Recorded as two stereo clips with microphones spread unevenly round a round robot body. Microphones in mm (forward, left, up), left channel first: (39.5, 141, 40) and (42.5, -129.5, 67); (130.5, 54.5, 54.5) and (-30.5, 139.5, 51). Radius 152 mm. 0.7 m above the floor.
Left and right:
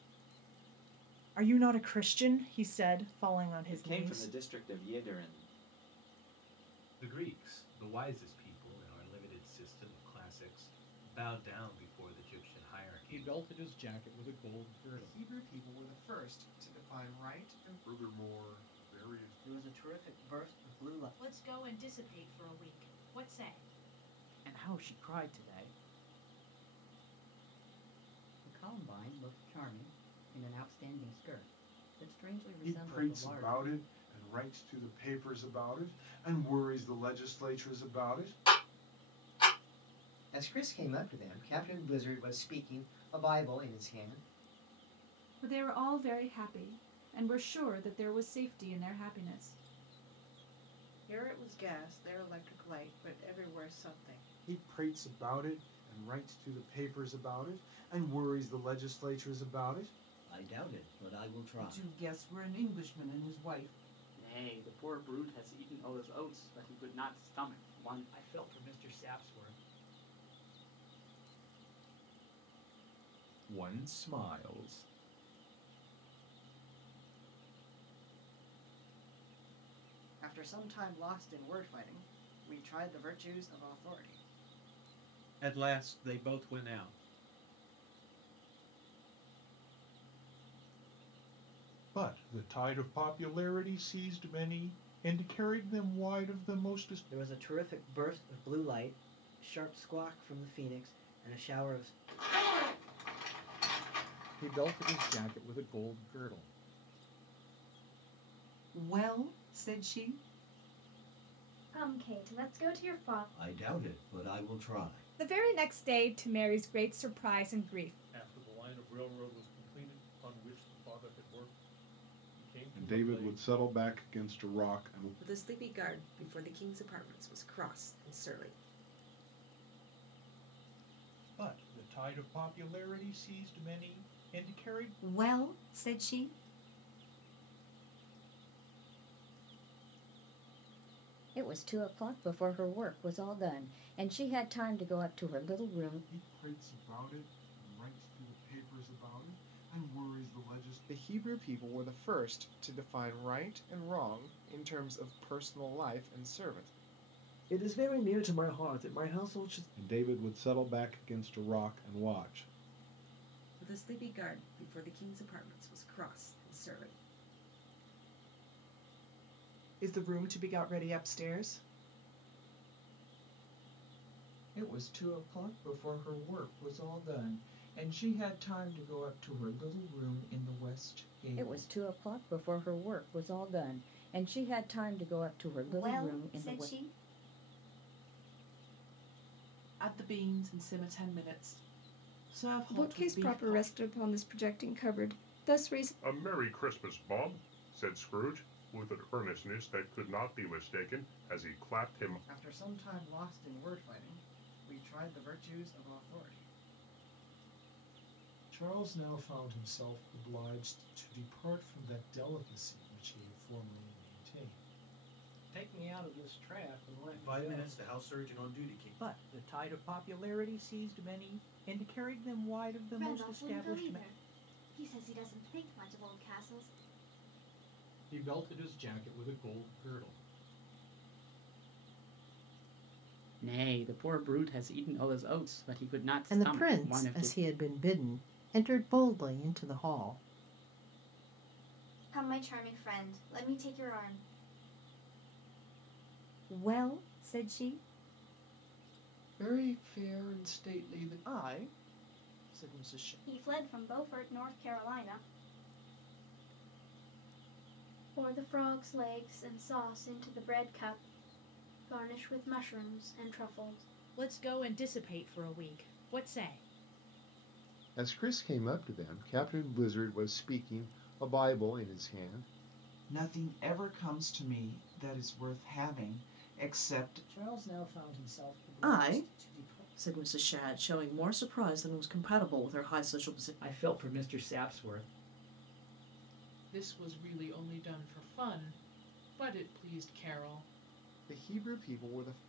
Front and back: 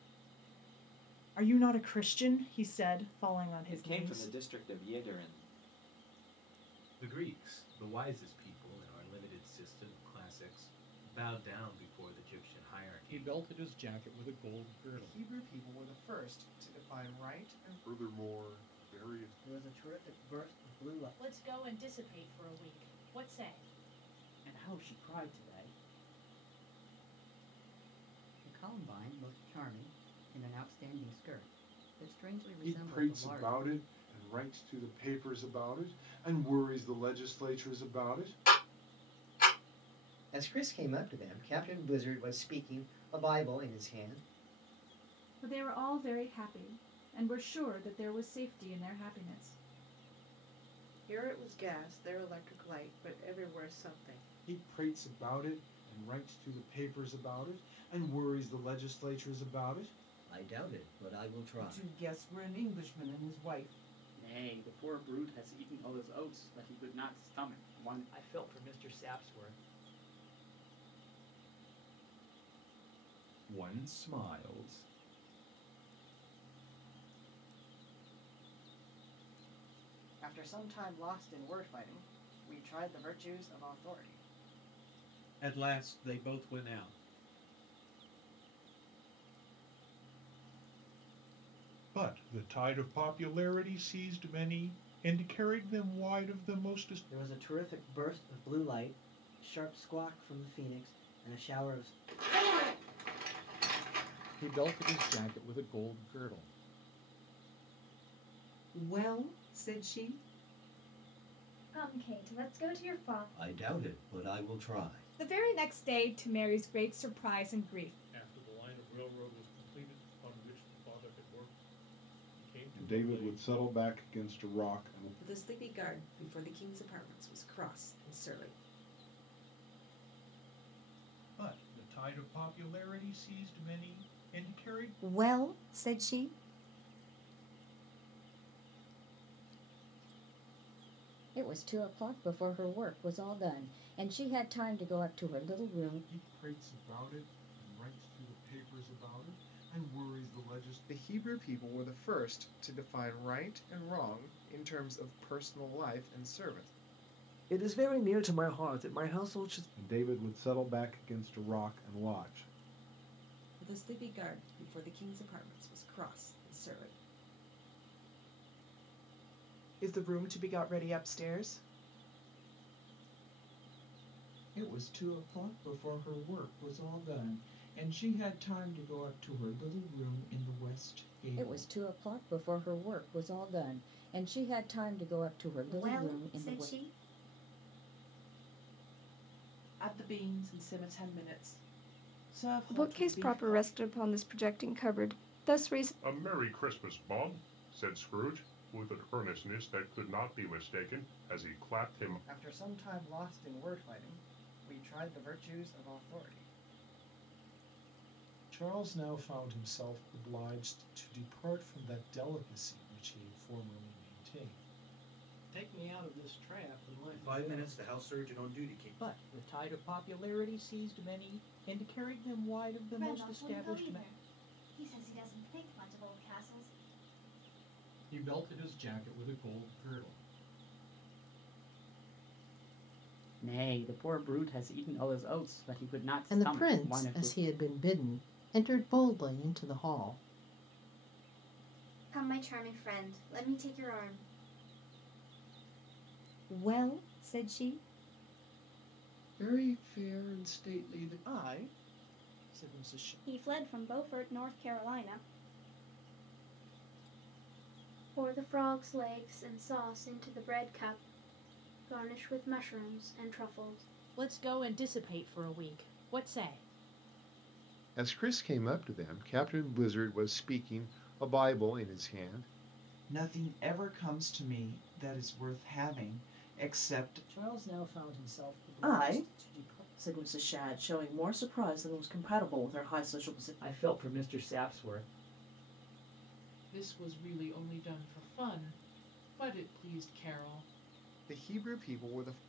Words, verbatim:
"Are you not a Christian?" he said, falling on his knees. "It came from the district of Yedirin." The Greeks, the wisest people in our limited system of classics, bowed down before the Egyptian hierarchy. He belted his jacket with a gold girdle. The Hebrew people were the first to define right and... Furthermore, various... There was a terrific burst of blue light. "Let's go and dissipate for a week. What say?" And how she cried today. The Columbine looked charming in an outstanding skirt that strangely resembled the large... He prates about it and writes to the papers about it and worries the legislatures about it. As Chris came up to them, Captain Blizzard was speaking, a Bible in his hand. But they were all very happy, and were sure that there was safety in their happiness. Here it was gas, there electric light, but everywhere something. He prates about it and writes to the papers about it and worries the legislatures about it. I doubt it, but I will try. The two guests were an Englishman and his wife. Nay, the poor brute has eaten all his oats, but he could not stomach one. I felt for Mister Sapsworth. One smiles. After some time lost in word fighting, we tried the virtues of authority. At last, they both went out. But the tide of popularity seized many and carried them wide of the most... There was a terrific burst of blue light, a sharp squawk from the phoenix, and a shower of... He belted his jacket with a gold girdle. "Well," said she. "Come, Kate, let's go to your father." "I doubt it, but I will try." The very next day, to Mary's great surprise and grief, after the line of railroad was completed upon which the father had worked, he came to and David would settle back against a rock and... The sleepy guard before the king's apartments was cross and surly. But the tide of popularity seized many and carried... "Well," said she. It was two o'clock before her work was all done, and she had time to go up to her little room. He prates about it and writes to the papers about it and worries the legislators. The Hebrew people were the first to define right and wrong in terms of personal life and service. "It is very near to my heart that my household should..." And David would settle back against a rock and watch. The sleepy guard before the king's apartments was cross and surly. "Is the room to be got ready upstairs?" It was two o'clock before her work was all done, and she had time to go up to her little room in the west gable. It was two o'clock before her work was all done, and she had time to go up to her little well, room in the west. She? Add the beans and simmer ten minutes. Serve hot. A bookcase proper rested upon this projecting cupboard, thus raising... "A Merry Christmas, Bob," said Scrooge, with an earnestness that could not be mistaken, as he clapped him. After some time lost in word fighting, we tried the virtues of authority. Charles now found himself obliged to depart from that delicacy which he had formerly maintained. "Take me out of this trap and let me five minutes, the house surgeon on duty came." But the tide of popularity seized many and carried them wide of the Randolph most established men. He says he doesn't think much of old castles. He belted his jacket with a gold girdle. Nay, the poor brute has eaten all his oats, but he could not stomach one of his... And the prince, as he had been bidden, entered boldly into the hall. "Come, my charming friend, let me take your arm." "Well," said she. "Very fair and stately the..." "I," said Missus Shaw. "He fled from Beaufort, North Carolina." "Pour the frog's legs and sauce into the bread cup. Garnish with mushrooms and truffles." "Let's go and dissipate for a week. What say?" As Chris came up to them, Captain Blizzard was speaking, a Bible in his hand. "Nothing ever comes to me that is worth having, except..." Charles now found himself... "I," said Missus Shadd, showing more surprise than was compatible with her high social position. I felt for Mister Sapsworth. This was really only done for fun, but it pleased Carol. The Hebrew people were the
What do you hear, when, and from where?
1.4 s a woman speaking: 35° right, 0.6 m
3.7 s a man speaking: 25° left, 1.4 m
7.0 s a man speaking: 90° left, 2 m
13.1 s a man speaking: 135° left, 0.6 m
14.9 s a man speaking: 100° left, 2 m
17.9 s a man speaking: 70° left, 1.2 m
19.4 s a man speaking: 85° right, 1.4 m
21.2 s a woman speaking: 100° left, 2 m
24.4 s a man speaking: 80° right, 0.7 m
28.4 s a man speaking: 140° left, 1.1 m
32.6 s a man speaking: 90° left, 1.5 m
38.5 s ticking: 15° left, 1.1 m
40.3 s a man speaking: 100° left, 2 m
45.4 s a woman speaking: 110° right, 0.6 m
51.1 s a woman speaking: 130° left, 1.4 m
54.5 s a man speaking: 10° right, 1.1 m
60.3 s a man speaking: 150° left, 1.2 m
61.6 s a woman speaking: 165° right, 1.5 m
64.2 s a man speaking: 165° left, 1.7 m
68.1 s a man speaking: 55° left, 1.5 m
73.5 s a man speaking: 160° right, 0.7 m
80.2 s a man speaking: 115° right, 1.1 m
85.4 s a man speaking: 40° right, 0.7 m
92.0 s a man speaking: 150° left, 0.7 m
97.1 s a man speaking: 50° right, 1.2 m
102.1 s a zipper: 110° left, 1.6 m
104.4 s a man speaking: 30° left, 0.6 m
108.7 s a woman speaking: 60° right, 1.2 m
111.7 s a woman speaking: 45° right, 1.3 m
113.3 s a man speaking: 100° left, 2 m
115.2 s a woman speaking: 35° right, 0.5 m
118.1 s a man speaking: 10° right, 1.4 m
122.8 s a man speaking: 60° right, 0.9 m
125.2 s a woman speaking: 45° right, 1.1 m
131.4 s a man speaking: 15° right, 1.1 m
135.0 s a woman speaking: 80° left, 0.9 m
141.3 s a woman speaking: 170° left, 0.6 m
146.1 s a man speaking: 100° left, 2 m
150.9 s a man speaking: 20° right, 0.6 m
157.5 s a man speaking: 65° left, 0.8 m
159.8 s a man speaking: 145° right, 0.6 m
163.6 s a woman speaking: 105° left, 1.3 m
169.8 s a woman speaking: 110° right, 0.8 m
174.6 s a woman speaking: 20° left, 1.8 m
181.4 s a woman speaking: straight behind, 0.5 m
185.7 s a woman speaking: 175° left, 1.6 m
189.8 s a woman speaking: 55° right, 0.8 m
192.7 s a woman speaking: 55° left, 0.6 m
196.0 s a man speaking: 140° left, 0.9 m
202.3 s a man speaking: 70° left, 1.8 m
208.5 s a man speaking: 65° left, 1.6 m
215.5 s a man speaking: 95° left, 2 m
217.1 s a man speaking: 125° left, 1.6 m
219.0 s a man speaking: 5° right, 0.6 m
223.0 s a woman speaking: 150° right, 1.3 m
228.1 s a man speaking: 175° left, 1.8 m
233.4 s a man speaking: 95° right, 0.6 m
236.3 s a woman speaking: 5° right, 0.6 m
242.1 s a woman speaking: 125° left, 1.6 m
246.5 s a woman speaking: 20° left, 0.6 m
249.4 s a woman speaking: straight ahead, 1.2 m
251.2 s a woman speaking: straight behind, 0.7 m
253.3 s a woman speaking: 95° left, 1.2 m
258.2 s a woman speaking: 130° left, 1.4 m
264.2 s a woman speaking: 105° left, 0.7 m
268.0 s a man speaking: 70° left, 0.5 m
273.1 s a woman speaking: 100° left, 2 m
277.3 s a man speaking: 130° left, 1.3 m
278.8 s a woman speaking: 130° right, 0.8 m
283.6 s a man speaking: 140° right, 0.8 m
286.7 s a woman speaking: 40° right, 1.2 m
291.3 s a man speaking: 60° left, 0.7 m